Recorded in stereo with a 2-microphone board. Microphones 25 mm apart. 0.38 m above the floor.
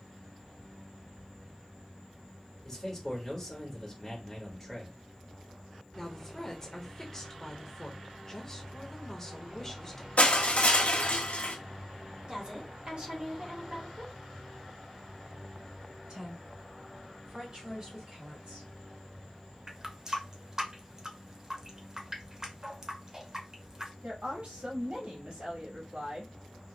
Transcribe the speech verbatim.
His face bore no signs of his mad night on the trail. Now the threads are fixed by the foot, just where the muscle wishes to. Does it? asked Henrietta emphatically. Ten. French roast with carrots. There are so many, Miss Elliot replied.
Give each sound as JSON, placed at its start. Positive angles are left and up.
{"t": 2.6, "sound": "a man speaking", "side_deg": 10, "distance_m": 1.6}
{"t": 6.0, "sound": "a woman speaking", "side_deg": 20, "distance_m": 0.8}
{"t": 10.2, "sound": "crushing", "side_deg": 60, "distance_m": 0.8}
{"t": 12.3, "sound": "a woman speaking", "side_deg": -40, "distance_m": 1.4}
{"t": 16.1, "sound": "a woman speaking", "side_deg": -35, "distance_m": 2.0}
{"t": 19.7, "sound": "a running tap", "side_deg": -25, "distance_m": 0.6}
{"t": 24.0, "sound": "a woman speaking", "side_deg": -60, "distance_m": 1.7}